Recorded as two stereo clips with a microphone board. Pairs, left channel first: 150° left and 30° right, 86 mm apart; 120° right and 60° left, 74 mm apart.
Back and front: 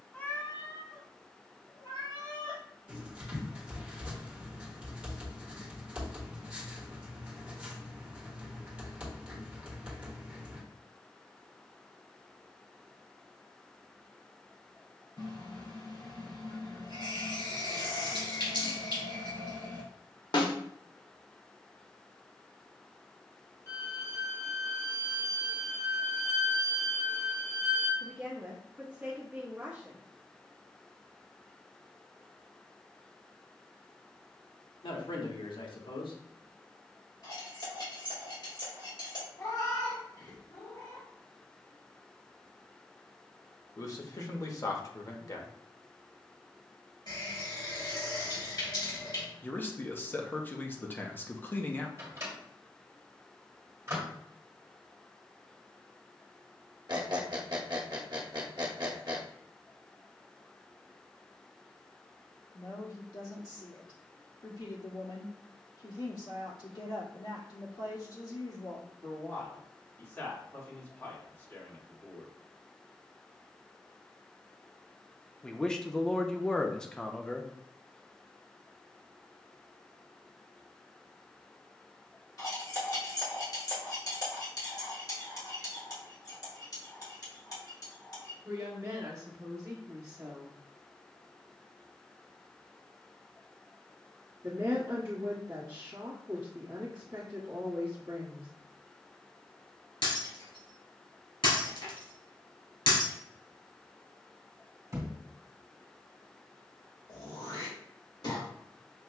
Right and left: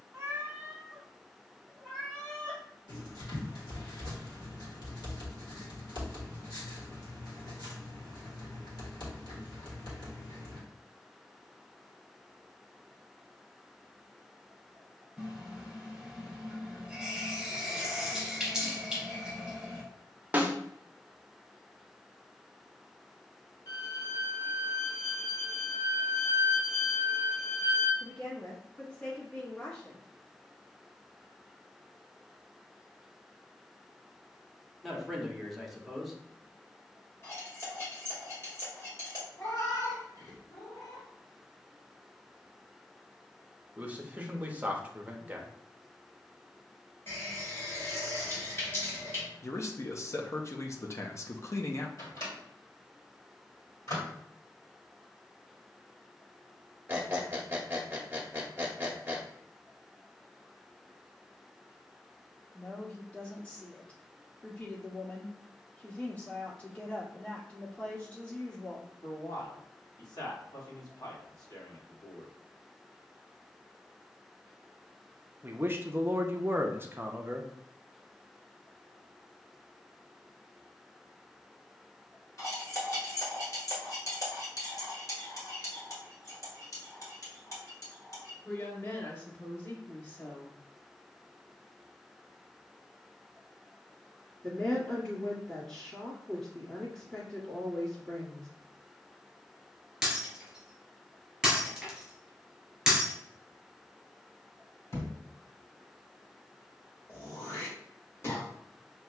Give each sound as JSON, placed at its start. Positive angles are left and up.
{"t": 0.1, "sound": "a cat meowing", "azimuth_deg": 85, "distance_m": 0.8}
{"t": 2.9, "sound": "writing", "azimuth_deg": -105, "distance_m": 1.6}
{"t": 15.2, "sound": "a running tap", "azimuth_deg": 145, "distance_m": 2.5}
{"t": 20.3, "sound": "a snare drum", "azimuth_deg": 125, "distance_m": 0.7}
{"t": 23.7, "sound": "a violin", "azimuth_deg": -155, "distance_m": 1.4}
{"t": 28.0, "sound": "a woman speaking", "azimuth_deg": -75, "distance_m": 0.9}
{"t": 34.8, "sound": "a man speaking", "azimuth_deg": 150, "distance_m": 1.0}
{"t": 37.2, "sound": "cutlery clinking", "azimuth_deg": -175, "distance_m": 1.9}
{"t": 39.4, "sound": "a cat meowing", "azimuth_deg": -165, "distance_m": 1.1}
{"t": 43.8, "sound": "a man speaking", "azimuth_deg": 120, "distance_m": 0.8}
{"t": 47.1, "sound": "a running tap", "azimuth_deg": -175, "distance_m": 2.5}
{"t": 49.4, "sound": "a man speaking", "azimuth_deg": -150, "distance_m": 0.6}
{"t": 52.0, "sound": "a microwave", "azimuth_deg": -85, "distance_m": 1.8}
{"t": 56.9, "sound": "a squeak", "azimuth_deg": 0, "distance_m": 0.8}
{"t": 62.5, "sound": "a woman speaking", "azimuth_deg": 170, "distance_m": 1.6}
{"t": 69.0, "sound": "a man speaking", "azimuth_deg": -145, "distance_m": 1.7}
{"t": 75.4, "sound": "a man speaking", "azimuth_deg": 75, "distance_m": 0.5}
{"t": 82.4, "sound": "cutlery clinking", "azimuth_deg": -165, "distance_m": 1.4}
{"t": 88.5, "sound": "a woman speaking", "azimuth_deg": -75, "distance_m": 1.5}
{"t": 94.4, "sound": "a woman speaking", "azimuth_deg": -45, "distance_m": 1.4}
{"t": 100.0, "sound": "breaking glass", "azimuth_deg": 145, "distance_m": 2.5}
{"t": 104.9, "sound": "a thud", "azimuth_deg": -80, "distance_m": 1.9}
{"t": 107.1, "sound": "throat clearing", "azimuth_deg": -175, "distance_m": 1.8}